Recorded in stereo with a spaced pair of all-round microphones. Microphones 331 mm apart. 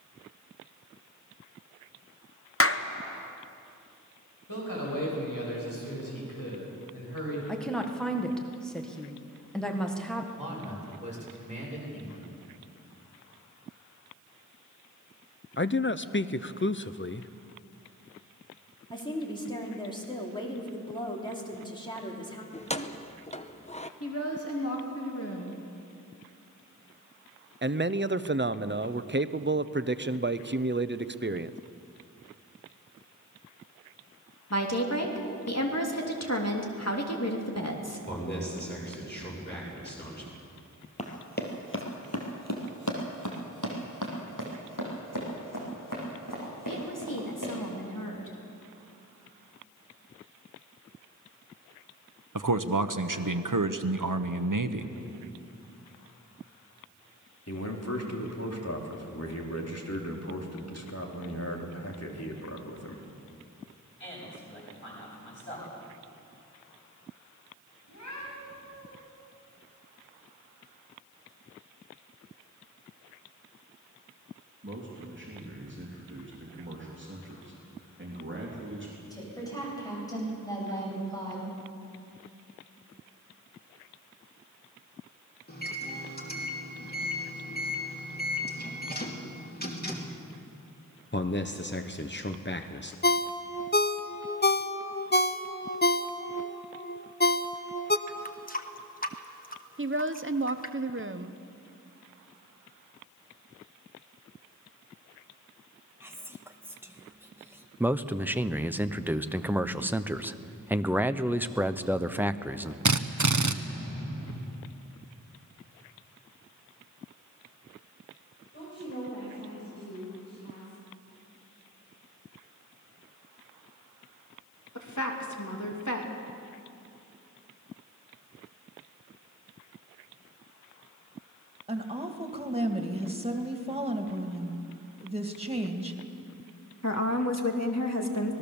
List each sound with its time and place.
2.6 s a clap: 40° left (ahead or behind), 0.9 m
4.5 s a man speaking: 80° left, 8 m
7.5 s a woman speaking: centre (ahead or behind), 1.8 m
10.4 s a man speaking: 20° right (ahead or behind), 7 m
15.6 s a man speaking: 35° left (ahead or behind), 0.6 m
18.9 s a woman speaking: 15° left (ahead or behind), 3.5 m
22.5 s keys jangling: 20° left (ahead or behind), 0.8 m
24.0 s a woman speaking: 45° left (ahead or behind), 2.5 m
27.6 s a man speaking: 35° right (ahead or behind), 0.7 m
34.5 s a woman speaking: 50° left (ahead or behind), 3 m
38.1 s a man speaking: 30° left (ahead or behind), 7 m
41.0 s running footsteps: 20° left (ahead or behind), 2.5 m; by 47.6 s 70° left (ahead or behind), 8.5 m
46.7 s a woman speaking: 70° left (ahead or behind), 3.5 m
52.4 s a man speaking: 70° right (ahead or behind), 0.9 m
57.5 s a man speaking: 50° left (ahead or behind), 3.5 m
64.0 s a man speaking: 35° left (ahead or behind), 9.5 m
67.9 s a cat meowing: 55° left (ahead or behind), 7 m
74.6 s a man speaking: 35° right (ahead or behind), 3 m
79.1 s a woman speaking: 10° left (ahead or behind), 8.5 m
85.5 s a microwave: 30° left (ahead or behind), 2.5 m
91.1 s a man speaking: 35° left (ahead or behind), 0.9 m
93.0 s a ringtone: 30° left (ahead or behind), 0.7 m
98.1 s a running tap: 25° left (ahead or behind), 1.2 m
99.8 s a woman speaking: 40° right (ahead or behind), 0.9 m
106.0 s whispering: 5° right (ahead or behind), 1.9 m
107.8 s a man speaking: 5° right (ahead or behind), 0.8 m
112.8 s a drill: 60° right (ahead or behind), 0.9 m
118.5 s a woman speaking: 35° left (ahead or behind), 7.5 m
124.8 s a woman speaking: 60° left (ahead or behind), 3 m
131.7 s a woman speaking: 20° right (ahead or behind), 2 m
136.8 s a woman speaking: 50° left (ahead or behind), 2 m